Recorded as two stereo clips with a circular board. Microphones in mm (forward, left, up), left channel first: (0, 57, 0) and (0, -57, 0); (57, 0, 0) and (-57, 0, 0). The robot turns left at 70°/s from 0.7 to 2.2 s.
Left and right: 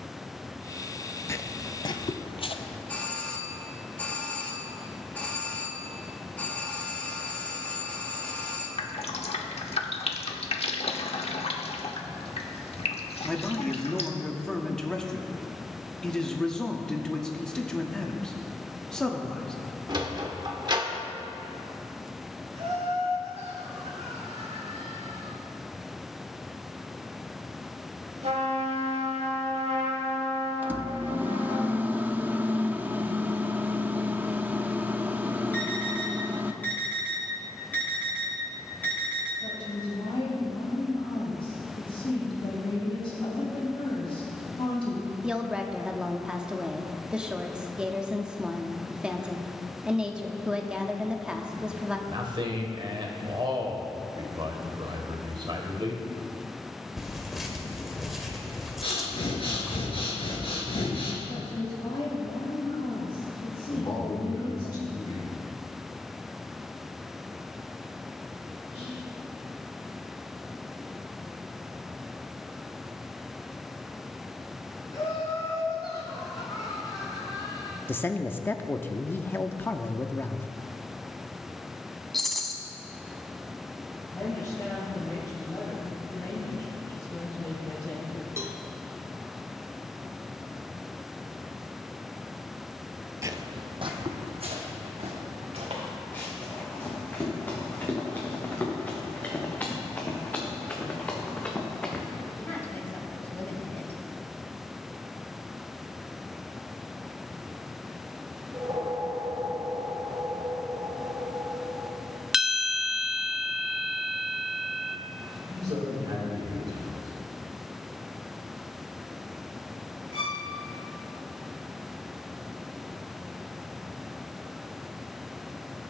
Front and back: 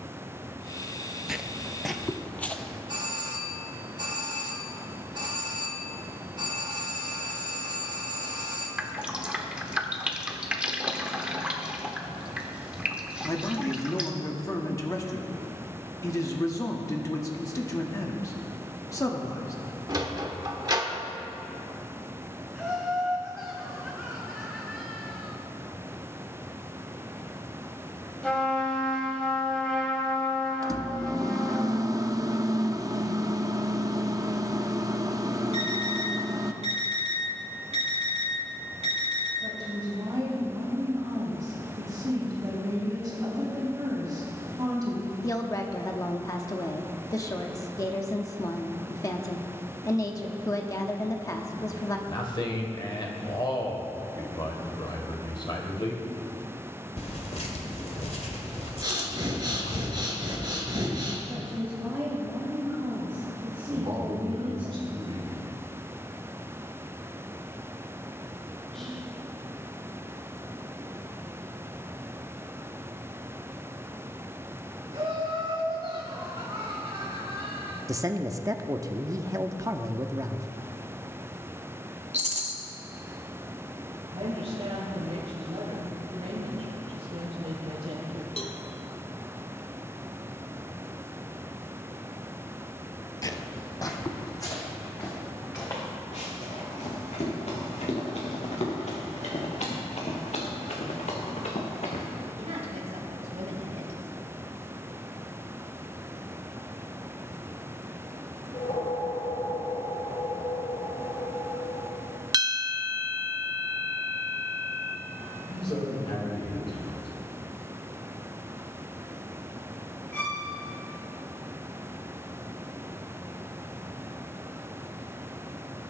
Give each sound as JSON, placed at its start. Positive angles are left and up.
{"t": 1.3, "sound": "footsteps", "azimuth_deg": 100, "distance_m": 0.6}
{"t": 2.9, "sound": "a doorbell", "azimuth_deg": 160, "distance_m": 1.8}
{"t": 8.8, "sound": "dripping", "azimuth_deg": 100, "distance_m": 1.1}
{"t": 13.2, "sound": "a man speaking", "azimuth_deg": 15, "distance_m": 1.2}
{"t": 19.9, "sound": "a sliding door", "azimuth_deg": -130, "distance_m": 1.2}
{"t": 22.6, "sound": "laughter", "azimuth_deg": -80, "distance_m": 3.5}
{"t": 28.2, "sound": "a trumpet", "azimuth_deg": -80, "distance_m": 2.5}
{"t": 30.6, "sound": "a microwave", "azimuth_deg": -150, "distance_m": 0.6}
{"t": 35.5, "sound": "an alarm", "azimuth_deg": 165, "distance_m": 5.5}
{"t": 39.4, "sound": "a woman speaking", "azimuth_deg": 125, "distance_m": 4.0}
{"t": 45.2, "sound": "a woman speaking", "azimuth_deg": -15, "distance_m": 1.0}
{"t": 52.1, "sound": "a man speaking", "azimuth_deg": -45, "distance_m": 2.0}
{"t": 57.0, "sound": "tearing paper", "azimuth_deg": 0, "distance_m": 1.9}
{"t": 58.8, "sound": "breathing", "azimuth_deg": 130, "distance_m": 3.0}
{"t": 61.3, "sound": "a woman speaking", "azimuth_deg": 115, "distance_m": 3.0}
{"t": 63.7, "sound": "a man speaking", "azimuth_deg": 140, "distance_m": 5.0}
{"t": 68.7, "sound": "whispering", "azimuth_deg": 85, "distance_m": 3.5}
{"t": 74.9, "sound": "laughter", "azimuth_deg": 135, "distance_m": 4.0}
{"t": 77.9, "sound": "a man speaking", "azimuth_deg": 145, "distance_m": 0.7}
{"t": 82.1, "sound": "a rattle", "azimuth_deg": 180, "distance_m": 1.6}
{"t": 84.1, "sound": "a woman speaking", "azimuth_deg": 155, "distance_m": 3.0}
{"t": 88.4, "sound": "a cowbell", "azimuth_deg": -25, "distance_m": 1.3}
{"t": 93.2, "sound": "footsteps", "azimuth_deg": -40, "distance_m": 0.7}
{"t": 96.1, "sound": "running footsteps", "azimuth_deg": 20, "distance_m": 5.5}
{"t": 102.3, "sound": "a woman speaking", "azimuth_deg": 165, "distance_m": 3.0}
{"t": 108.5, "sound": "a whoosh", "azimuth_deg": -35, "distance_m": 0.8}
{"t": 112.3, "sound": "a bell", "azimuth_deg": -170, "distance_m": 0.5}
{"t": 115.5, "sound": "a man speaking", "azimuth_deg": -40, "distance_m": 5.5}
{"t": 120.1, "sound": "a violin", "azimuth_deg": 70, "distance_m": 4.0}